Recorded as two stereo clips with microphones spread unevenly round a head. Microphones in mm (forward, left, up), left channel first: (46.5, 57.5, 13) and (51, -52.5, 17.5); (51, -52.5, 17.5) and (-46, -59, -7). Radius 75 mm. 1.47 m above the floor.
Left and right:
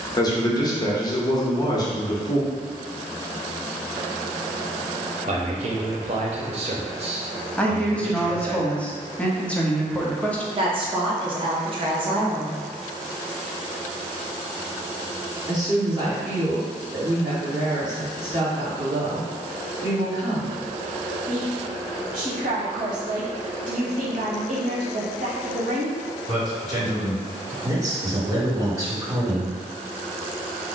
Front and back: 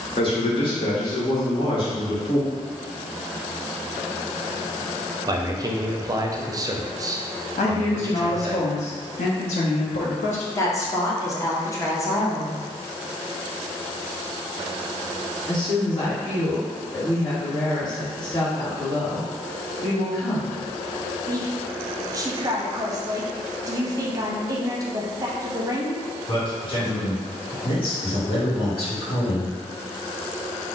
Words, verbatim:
As for the dispatches, it wasn't wise for them to fool. By making a reply to the servants. I use in all its fullness, and concerning important questions. That spot is Alcatraz Island. As soon as I feel that we have Ferreras at the stuff out below, we will come. We, she cried coarsely. Do you think I'm ignorant of the fact of the ring? But, gentlemen, this is a little box recording.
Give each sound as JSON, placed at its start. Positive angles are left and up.
{"t": 0.2, "sound": "a man speaking", "azimuth_deg": 40, "distance_m": 0.9}
{"t": 5.3, "sound": "a man speaking", "azimuth_deg": -115, "distance_m": 0.5}
{"t": 7.6, "sound": "a man speaking", "azimuth_deg": 15, "distance_m": 0.7}
{"t": 10.6, "sound": "a woman speaking", "azimuth_deg": -50, "distance_m": 0.9}
{"t": 15.5, "sound": "a woman speaking", "azimuth_deg": -35, "distance_m": 1.6}
{"t": 21.3, "sound": "a woman speaking", "azimuth_deg": -120, "distance_m": 0.6}
{"t": 26.3, "sound": "a man speaking", "azimuth_deg": -30, "distance_m": 1.5}
{"t": 27.6, "sound": "a man speaking", "azimuth_deg": -30, "distance_m": 1.5}